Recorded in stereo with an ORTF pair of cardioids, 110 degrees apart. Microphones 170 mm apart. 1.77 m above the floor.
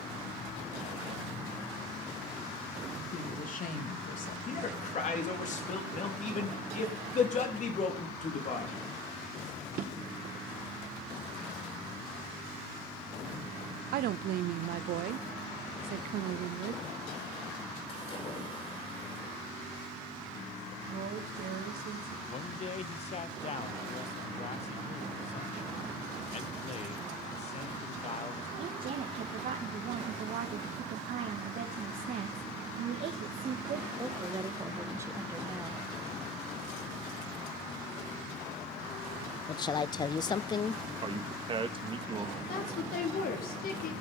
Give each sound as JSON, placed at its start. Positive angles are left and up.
{"t": 3.1, "sound": "a woman speaking", "azimuth_deg": 50, "distance_m": 3.0}
{"t": 4.5, "sound": "a man speaking", "azimuth_deg": 45, "distance_m": 4.0}
{"t": 9.7, "sound": "a drawer", "azimuth_deg": -65, "distance_m": 4.0}
{"t": 13.9, "sound": "a woman speaking", "azimuth_deg": -65, "distance_m": 0.6}
{"t": 17.9, "sound": "a splash", "azimuth_deg": 35, "distance_m": 7.0}
{"t": 20.9, "sound": "a woman speaking", "azimuth_deg": -60, "distance_m": 4.0}
{"t": 22.3, "sound": "a man speaking", "azimuth_deg": 40, "distance_m": 1.1}
{"t": 28.6, "sound": "a woman speaking", "azimuth_deg": -55, "distance_m": 2.0}
{"t": 34.0, "sound": "a woman speaking", "azimuth_deg": -15, "distance_m": 1.6}
{"t": 39.5, "sound": "a woman speaking", "azimuth_deg": 25, "distance_m": 0.5}
{"t": 41.0, "sound": "a man speaking", "azimuth_deg": -30, "distance_m": 2.0}
{"t": 42.5, "sound": "a woman speaking", "azimuth_deg": 60, "distance_m": 4.0}